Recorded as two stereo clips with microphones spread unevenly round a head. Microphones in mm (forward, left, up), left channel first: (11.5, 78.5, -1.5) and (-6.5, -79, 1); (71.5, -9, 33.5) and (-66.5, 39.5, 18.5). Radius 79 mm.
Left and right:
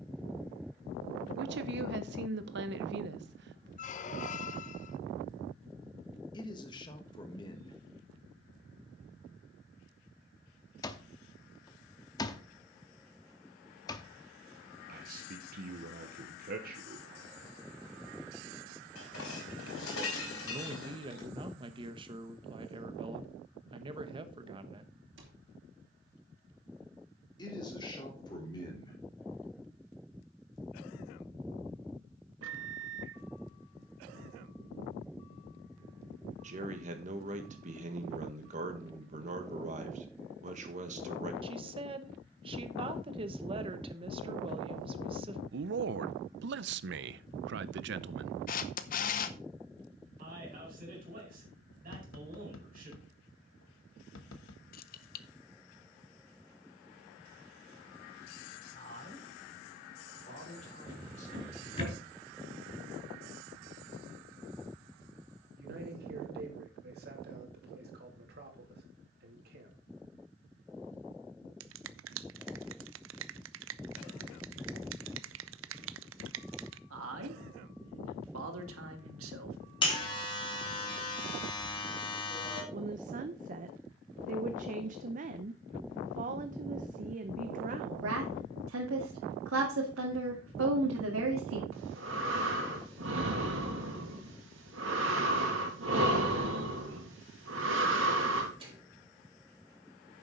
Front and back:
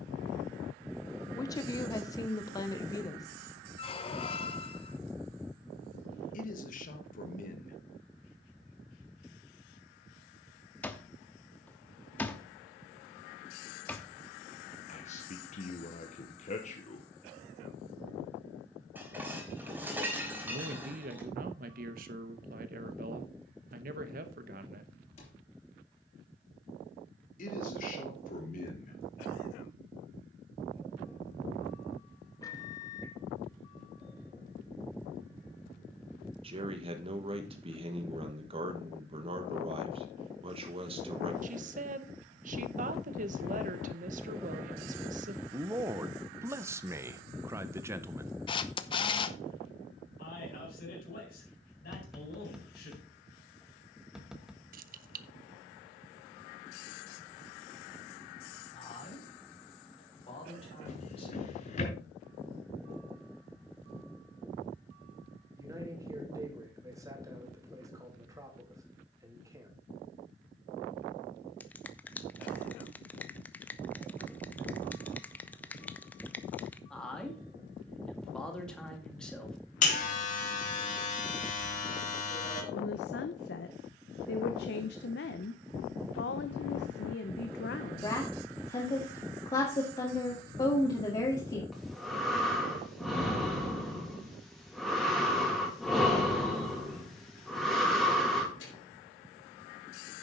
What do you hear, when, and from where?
1.4 s a woman speaking: 90° right, 1.0 m
3.8 s a squeak: 35° left, 0.6 m
6.3 s a man speaking: 20° left, 1.3 m
10.8 s an alarm clock: 40° left, 0.7 m
14.9 s a man speaking: 65° right, 1.0 m
18.9 s dishes clattering: 80° left, 3.5 m
20.4 s a man speaking: 160° right, 0.9 m
25.2 s a cupboard door: 75° right, 3 m
27.4 s a man speaking: 20° left, 3.5 m
32.4 s a microwave: 90° right, 0.9 m
36.4 s a man speaking: 145° right, 1.6 m
41.4 s a woman speaking: 160° right, 1.0 m
45.5 s a man speaking: 125° right, 0.5 m
48.5 s a camera shutter: 40° left, 0.7 m
50.2 s a man speaking: 50° right, 4.5 m
51.9 s tapping: 75° left, 1.2 m
54.7 s keys jangling: 125° left, 0.6 m
58.7 s a man speaking: 35° left, 5 m
60.9 s a drawer: 20° left, 6 m
65.6 s a man speaking: 130° right, 2.5 m
71.6 s a finger snap: 100° right, 0.5 m
76.9 s a man speaking: 105° right, 1.8 m
79.8 s a buzzer: 20° left, 2.5 m
82.7 s a woman speaking: 50° right, 0.6 m
88.0 s a woman speaking: 85° right, 2 m
91.7 s breathing: 110° right, 2.5 m
98.6 s a microwave: 35° right, 4.5 m